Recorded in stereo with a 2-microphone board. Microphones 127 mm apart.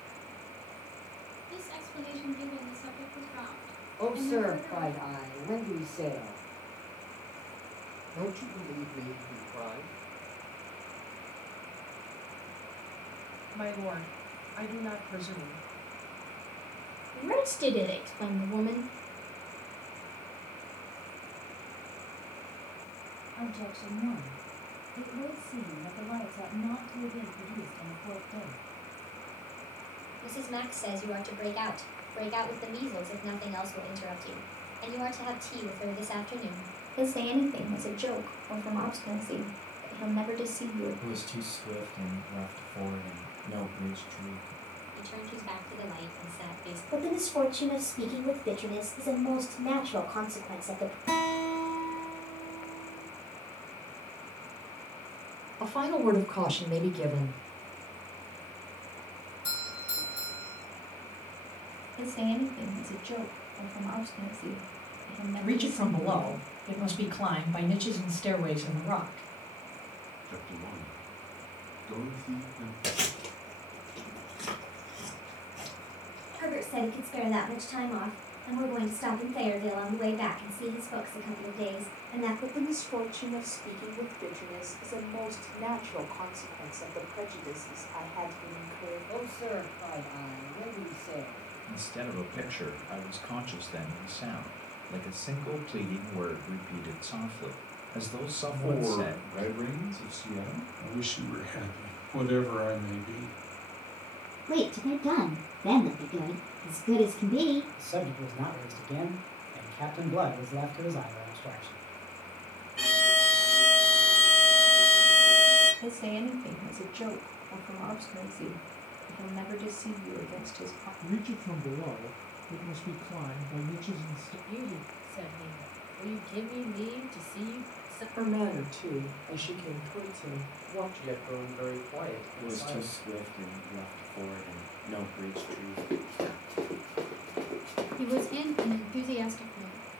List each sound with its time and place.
1.5 s a woman speaking: 20° right (ahead or behind), 1.3 m
4.0 s a man speaking: centre (ahead or behind), 3 m
8.1 s a man speaking: 20° right (ahead or behind), 0.9 m
13.5 s a woman speaking: 10° right (ahead or behind), 1.6 m
17.1 s a woman speaking: 20° left (ahead or behind), 1.0 m
23.4 s a woman speaking: 35° left (ahead or behind), 1.8 m
30.2 s a woman speaking: 30° left (ahead or behind), 1.6 m
37.0 s a woman speaking: 30° right (ahead or behind), 1.3 m
41.0 s a man speaking: 45° right (ahead or behind), 1.4 m
44.9 s a woman speaking: 20° right (ahead or behind), 1.3 m
46.9 s a woman speaking: 10° right (ahead or behind), 2 m
51.1 s a guitar: 15° left (ahead or behind), 3 m
55.6 s a woman speaking: 5° right (ahead or behind), 1.3 m
59.4 s a doorbell: 10° right (ahead or behind), 3 m
62.0 s a woman speaking: 20° right (ahead or behind), 1.8 m
65.4 s a man speaking: 10° left (ahead or behind), 2 m
70.3 s a man speaking: 15° right (ahead or behind), 3 m
72.8 s chewing: centre (ahead or behind), 3 m
76.4 s a woman speaking: 10° right (ahead or behind), 2.5 m
82.4 s a woman speaking: 25° right (ahead or behind), 1.2 m
89.1 s a man speaking: 40° left (ahead or behind), 1.1 m
91.7 s a man speaking: 15° right (ahead or behind), 1.0 m
98.5 s a man speaking: 25° right (ahead or behind), 1.7 m
100.8 s a man speaking: 5° left (ahead or behind), 2.5 m
104.5 s a woman speaking: 20° left (ahead or behind), 3 m
107.8 s a man speaking: 30° right (ahead or behind), 1.3 m
112.8 s a violin: 5° left (ahead or behind), 1.5 m
115.8 s a woman speaking: 15° right (ahead or behind), 3 m
121.0 s a man speaking: 25° left (ahead or behind), 2.5 m
124.5 s a woman speaking: centre (ahead or behind), 2.5 m
128.2 s a woman speaking: 30° right (ahead or behind), 1.0 m
130.9 s a woman speaking: 25° left (ahead or behind), 1.5 m
132.4 s a man speaking: 25° left (ahead or behind), 2 m
135.3 s running footsteps: 15° right (ahead or behind), 3 m; by 138.8 s 10° left (ahead or behind), 1.3 m
138.0 s a woman speaking: 15° left (ahead or behind), 1.1 m